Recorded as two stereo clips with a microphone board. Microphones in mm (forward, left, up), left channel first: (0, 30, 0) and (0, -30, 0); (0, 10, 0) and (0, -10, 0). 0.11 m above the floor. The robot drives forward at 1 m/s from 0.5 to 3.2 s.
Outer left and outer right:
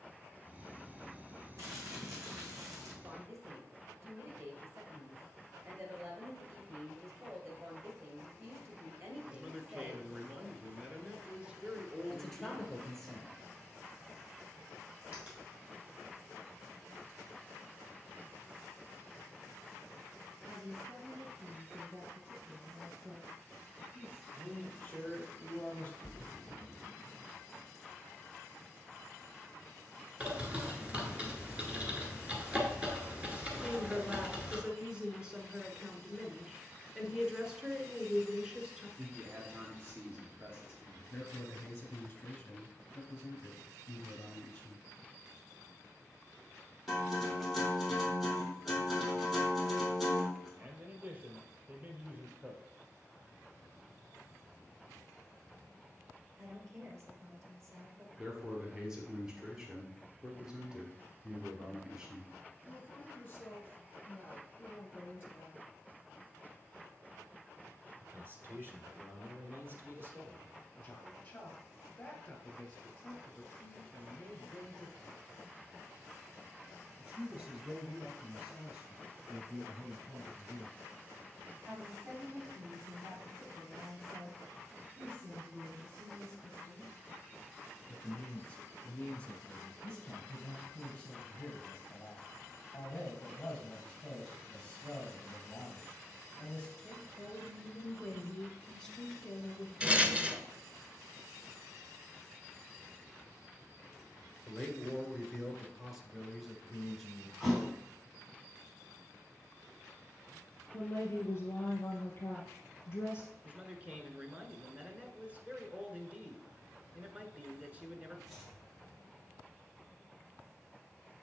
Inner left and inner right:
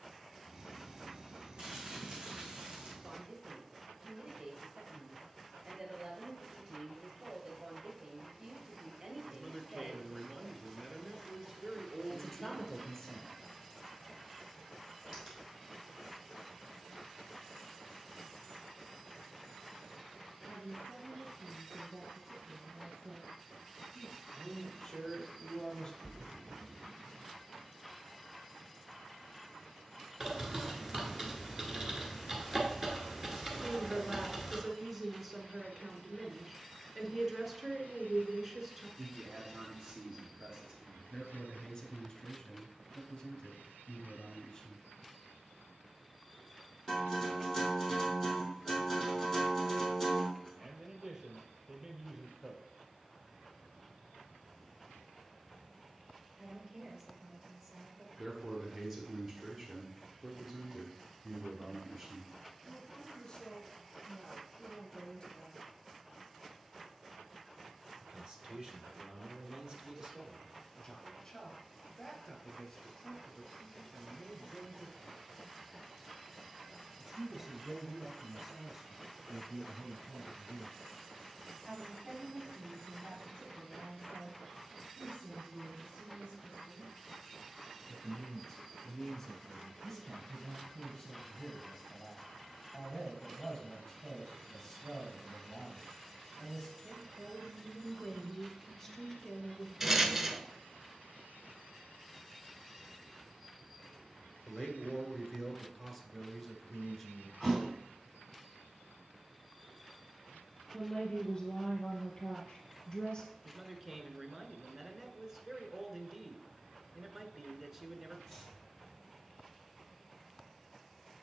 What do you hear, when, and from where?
1.6 s crumpling: 50° right (ahead or behind), 3 m; by 2.9 s 75° right (ahead or behind), 2.5 m
3.0 s a woman speaking: 45° right (ahead or behind), 2 m; by 10.3 s 50° right (ahead or behind), 2 m
9.3 s a man speaking: 15° right (ahead or behind), 1.3 m
12.1 s a man speaking: 10° left (ahead or behind), 1.9 m
15.1 s a finger snap: 25° right (ahead or behind), 3.5 m
20.5 s a woman speaking: 35° right (ahead or behind), 2.5 m
24.3 s a man speaking: 25° left (ahead or behind), 3.5 m
26.0 s a splash: 10° right (ahead or behind), 0.7 m
30.2 s a bird: 20° right (ahead or behind), 1.8 m
33.6 s a woman speaking: 15° right (ahead or behind), 1.1 m
39.0 s a man speaking: 40° right (ahead or behind), 2.5 m
41.1 s a man speaking: 20° left (ahead or behind), 1.8 m
46.9 s a guitar: centre (ahead or behind), 3.5 m
50.6 s a man speaking: 35° right (ahead or behind), 3 m
56.4 s a woman speaking: 55° right (ahead or behind), 2.5 m
58.2 s a man speaking: 15° right (ahead or behind), 1.8 m
62.6 s a woman speaking: 30° left (ahead or behind), 1.8 m
68.0 s a man speaking: 40° right (ahead or behind), 1.5 m
70.8 s a man speaking: 20° left (ahead or behind), 2.5 m
77.0 s a man speaking: 30° right (ahead or behind), 1.9 m
81.7 s a woman speaking: 70° right (ahead or behind), 4.5 m
87.9 s a man speaking: 20° left (ahead or behind), 1.4 m
89.8 s a man speaking: 20° left (ahead or behind), 3.5 m
96.8 s a woman speaking: 10° left (ahead or behind), 1.7 m
99.8 s a rattle: 20° right (ahead or behind), 0.7 m
104.5 s a man speaking: centre (ahead or behind), 1.5 m
107.4 s a thud: centre (ahead or behind), 4.5 m
110.7 s a woman speaking: 40° left (ahead or behind), 3 m
113.4 s a man speaking: 25° right (ahead or behind), 1.1 m
118.3 s chopping: 5° right (ahead or behind), 3.5 m